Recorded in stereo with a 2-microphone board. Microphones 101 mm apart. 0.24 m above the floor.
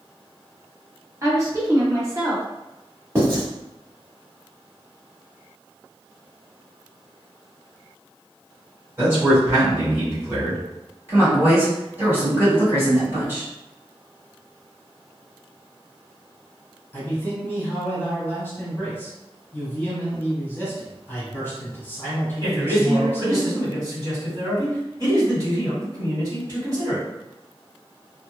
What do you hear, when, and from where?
1.2 s a woman speaking: 30° right (ahead or behind), 1.2 m
3.1 s writing: 25° right (ahead or behind), 1.4 m
9.0 s a man speaking: 20° right (ahead or behind), 1.7 m
11.1 s a woman speaking: 20° right (ahead or behind), 1.5 m
16.9 s a man speaking: 20° left (ahead or behind), 1.3 m
22.4 s a man speaking: 35° right (ahead or behind), 1.9 m